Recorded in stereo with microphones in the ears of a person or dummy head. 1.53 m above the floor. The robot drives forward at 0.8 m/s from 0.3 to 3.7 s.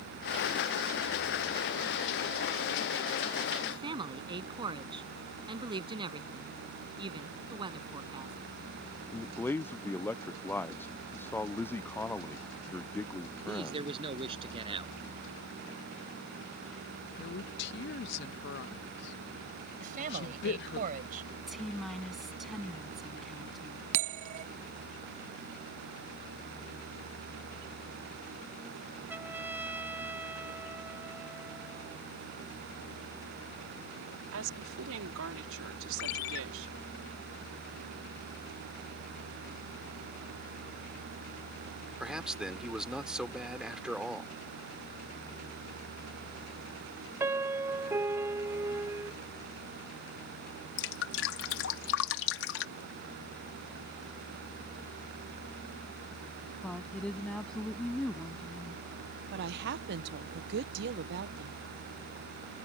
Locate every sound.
3.7 s a man speaking: 25° right (ahead or behind)
9.1 s a man speaking: 10° left (ahead or behind)
13.4 s a man speaking: 30° right (ahead or behind)
17.2 s a woman speaking: 70° left (ahead or behind)
19.8 s a man speaking: 45° right (ahead or behind)
21.5 s a woman speaking: 5° right (ahead or behind)
23.9 s a bell: 35° right (ahead or behind)
29.1 s a trumpet: 10° right (ahead or behind)
34.3 s a woman speaking: 75° right (ahead or behind)
36.0 s a ringtone: 55° left (ahead or behind)
42.0 s a man speaking: 5° right (ahead or behind)
47.2 s a piano: 10° right (ahead or behind)
50.8 s dripping: 80° left
56.6 s a woman speaking: centre (ahead or behind)
59.3 s a woman speaking: 55° right (ahead or behind)